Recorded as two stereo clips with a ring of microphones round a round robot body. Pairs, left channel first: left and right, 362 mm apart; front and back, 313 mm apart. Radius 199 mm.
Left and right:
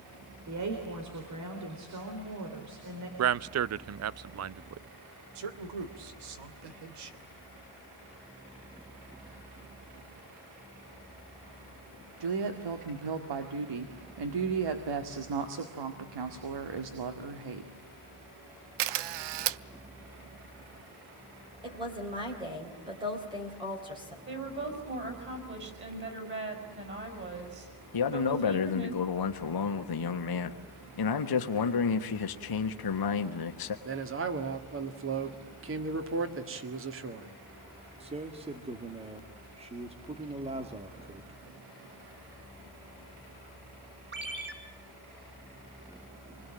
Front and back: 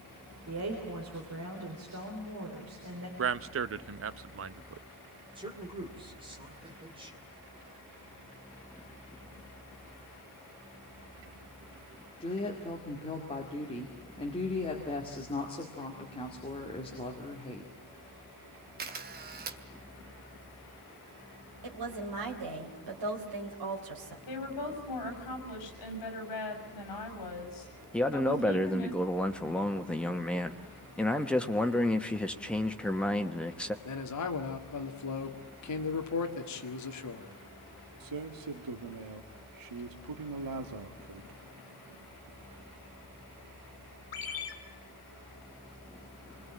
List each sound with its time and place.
0.5 s a woman speaking: 135° right, 4 m
3.2 s a man speaking: 135° right, 0.6 m
5.3 s a man speaking: 105° right, 3 m
12.2 s a woman speaking: 75° right, 2 m
18.8 s a camera shutter: 115° right, 0.7 m
21.6 s a woman speaking: 170° right, 3.5 m
24.3 s a woman speaking: 30° right, 7 m
27.9 s a man speaking: 85° left, 1.4 m
33.9 s a man speaking: 35° right, 2 m
38.0 s a man speaking: 165° right, 1.7 m
44.1 s a ringtone: 30° right, 4 m